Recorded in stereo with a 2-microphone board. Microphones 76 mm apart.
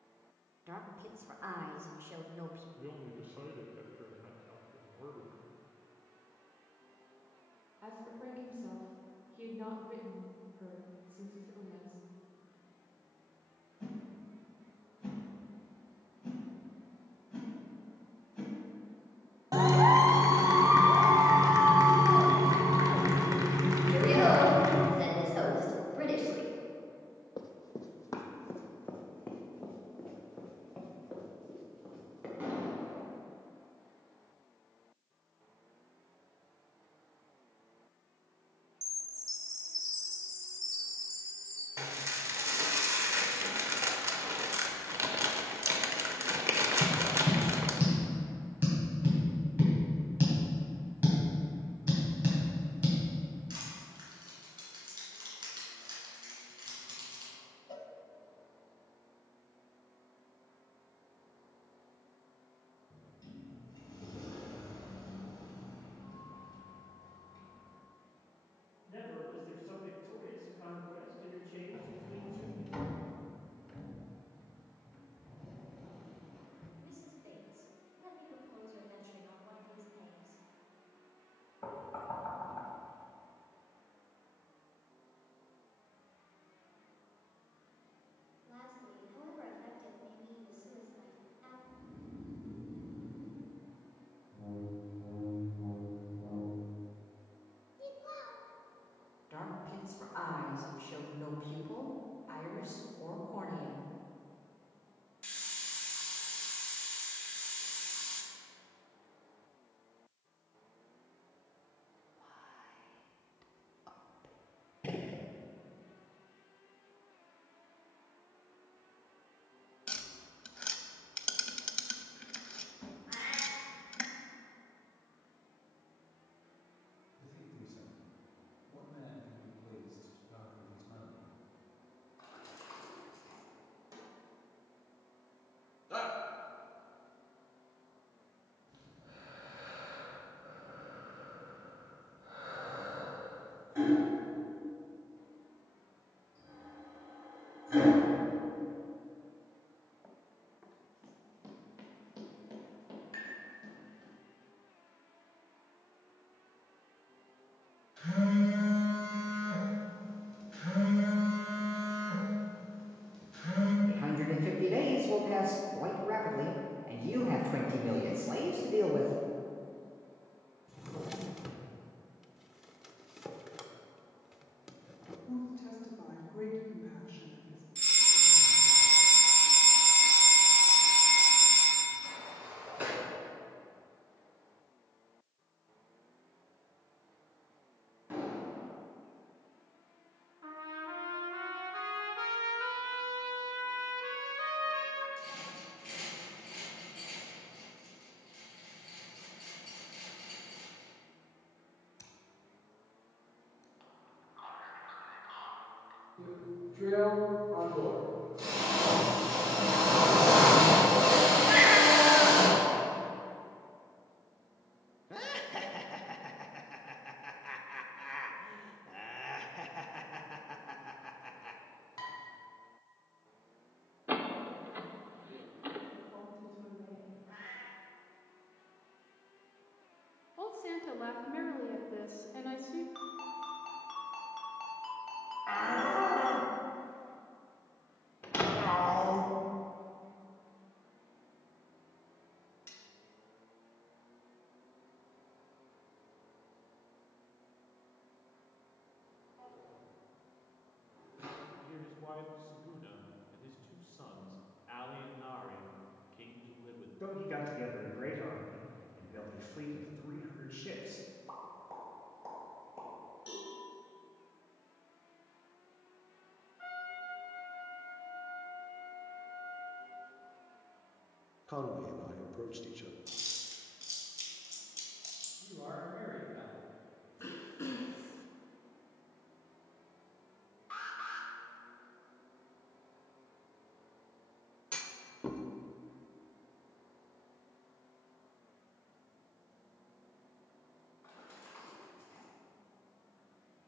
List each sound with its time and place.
0.7 s a woman speaking: 30° right (ahead or behind), 0.8 m
2.8 s a man speaking: 25° right (ahead or behind), 0.8 m
7.8 s a woman speaking: 25° right (ahead or behind), 1.2 m
13.8 s a whoosh: 10° left (ahead or behind), 2.5 m
19.5 s a clap: 55° right (ahead or behind), 0.8 m
23.9 s a woman speaking: 10° right (ahead or behind), 2.5 m
27.4 s running footsteps: 65° left (ahead or behind), 0.9 m; by 32.3 s centre (ahead or behind), 3.5 m
32.4 s an explosion: 25° right (ahead or behind), 2.5 m
38.8 s a chime: 60° right (ahead or behind), 1.7 m
41.8 s dishes clattering: 40° right (ahead or behind), 0.7 m
46.8 s tapping: 25° right (ahead or behind), 3 m
53.5 s crushing: 80° right, 2.5 m
57.7 s a cowbell: 70° left (ahead or behind), 0.5 m
62.9 s a sliding door: 60° left (ahead or behind), 1.9 m
68.9 s a man speaking: 40° left (ahead or behind), 2.5 m
71.7 s a sliding door: centre (ahead or behind), 1.6 m
76.8 s a woman speaking: 40° right (ahead or behind), 1.9 m
81.6 s knocking: 40° left (ahead or behind), 1.4 m
88.5 s a woman speaking: 15° right (ahead or behind), 2 m
91.7 s snoring: 85° right, 2.0 m
94.3 s a whoosh: 15° left (ahead or behind), 3 m
97.8 s a child speaking: 70° left (ahead or behind), 1.2 m
99.3 s a woman speaking: 35° left (ahead or behind), 1.5 m
105.2 s a hiss: 20° left (ahead or behind), 0.8 m
112.1 s whispering: 10° left (ahead or behind), 0.8 m
114.8 s a gunshot: 20° left (ahead or behind), 0.6 m
119.9 s tapping: 15° left (ahead or behind), 0.6 m
123.1 s a cat meowing: 35° right (ahead or behind), 3 m
127.2 s a man speaking: 50° left (ahead or behind), 2.5 m
132.2 s a splash: 55° left (ahead or behind), 2.0 m
133.9 s a snare drum: 60° right (ahead or behind), 1.8 m
135.9 s a shout: 10° left (ahead or behind), 0.9 m
138.7 s breathing: 70° right (ahead or behind), 1.7 m
143.8 s hammering: 35° right (ahead or behind), 2.5 m
150.0 s running footsteps: centre (ahead or behind), 1.6 m; by 154.1 s 70° right (ahead or behind), 4.5 m
153.1 s tapping: 55° left (ahead or behind), 2.5 m
158.0 s a phone buzzing: 10° left (ahead or behind), 2.5 m
163.8 s a man speaking: 30° right (ahead or behind), 0.8 m
170.7 s a drawer: 5° right (ahead or behind), 0.6 m
175.3 s a woman speaking: 20° left (ahead or behind), 1.3 m
177.8 s a fire alarm: 15° left (ahead or behind), 1.9 m
182.0 s a sliding door: 25° right (ahead or behind), 2 m
188.1 s an explosion: 25° right (ahead or behind), 2.5 m
190.4 s a trumpet: 70° right (ahead or behind), 0.8 m
195.2 s a rattle: 10° left (ahead or behind), 3 m
202.0 s scissors: 45° left (ahead or behind), 1.1 m
203.8 s a man speaking: centre (ahead or behind), 2.5 m
206.2 s a drill: 55° right (ahead or behind), 2.5 m
211.5 s a baby crying: 15° right (ahead or behind), 0.6 m
215.1 s laughter: 10° left (ahead or behind), 0.8 m
222.0 s dishes clattering: 55° left (ahead or behind), 2.5 m
224.1 s a door slam: 30° right (ahead or behind), 0.6 m
225.9 s a woman speaking: 30° right (ahead or behind), 3 m
227.3 s a cat meowing: 25° right (ahead or behind), 2.5 m
230.4 s a woman speaking: 25° left (ahead or behind), 0.7 m
232.9 s a ringtone: centre (ahead or behind), 1.6 m
235.5 s a shout: 15° left (ahead or behind), 0.7 m
238.2 s a door slam: 30° left (ahead or behind), 1.0 m
242.7 s cutlery clinking: 35° left (ahead or behind), 0.7 m
249.4 s a drawer: 25° right (ahead or behind), 3 m
251.6 s a man speaking: 20° left (ahead or behind), 1.0 m
257.0 s a man speaking: 20° left (ahead or behind), 1.1 m
261.3 s a pop: 40° right (ahead or behind), 2 m
263.3 s a cowbell: 25° right (ahead or behind), 2.5 m
266.6 s a trumpet: 10° left (ahead or behind), 1.8 m
271.5 s a man speaking: 5° left (ahead or behind), 0.7 m
273.1 s chewing: 45° right (ahead or behind), 1.6 m
275.4 s a man speaking: 60° right (ahead or behind), 2.5 m
277.2 s throat clearing: 35° left (ahead or behind), 0.7 m
280.7 s an alarm: 15° left (ahead or behind), 1.4 m
284.7 s a clunk: 15° left (ahead or behind), 0.6 m
291.0 s a splash: 30° left (ahead or behind), 2 m